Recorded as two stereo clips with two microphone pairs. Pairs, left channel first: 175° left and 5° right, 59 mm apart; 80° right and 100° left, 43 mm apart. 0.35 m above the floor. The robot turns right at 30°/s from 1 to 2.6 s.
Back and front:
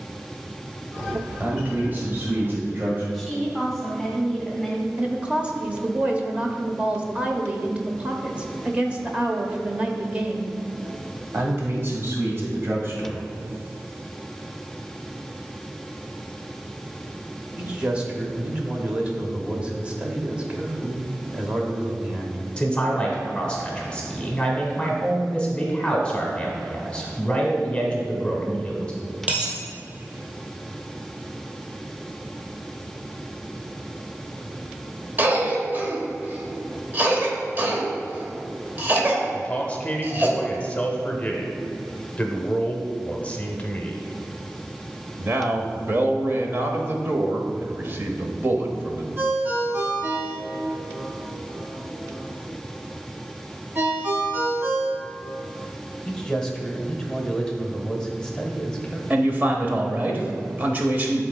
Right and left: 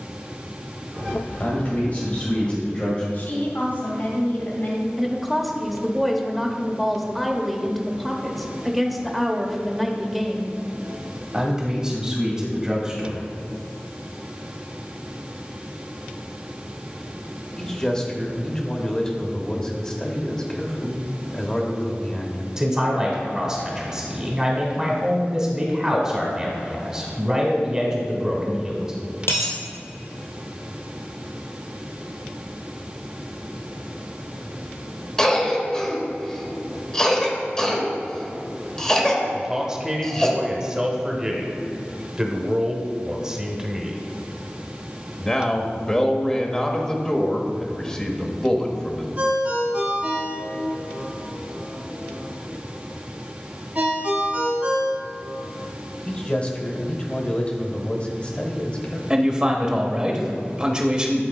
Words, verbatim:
I don't eat some sweets at the drugstore. She also hadn't needed many, and at McCloskey's the boys were knocking the balls idly into the pockets against the hour for the nightly game. I don't eat some sweets at the drugstore. Each gesture, each modulation of the voice is studied as carefully as art with the hand. Since I like cross-country skiing, I make my home in this big house our family has, right at the edge of the Broken Hills. Intoxicating joy and self-forgetting did the world once seem to me. Now, Belle ran out of the door and received a bullet from the... Each gesture and each modulation of the voice is studied as carefully. And you find it all right? Punctuation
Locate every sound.
1.4 s a man speaking: 60° right, 1.5 m; by 3.0 s 25° right, 1.5 m
3.1 s a woman speaking: 90° right, 2.0 m
5.0 s a woman speaking: 5° left, 0.9 m
11.3 s a man speaking: 30° left, 2.0 m
17.6 s a man speaking: 35° right, 1.1 m
22.6 s a man speaking: 150° left, 1.4 m
29.3 s a dropped coin: 75° right, 2.5 m
35.2 s a cough: 20° right, 1.2 m
39.3 s a man speaking: 160° left, 0.9 m
45.2 s a man speaking: 15° right, 1.0 m
49.2 s a ringtone: 50° left, 1.5 m
56.0 s a man speaking: 110° right, 1.2 m
59.1 s a man speaking: 40° left, 1.0 m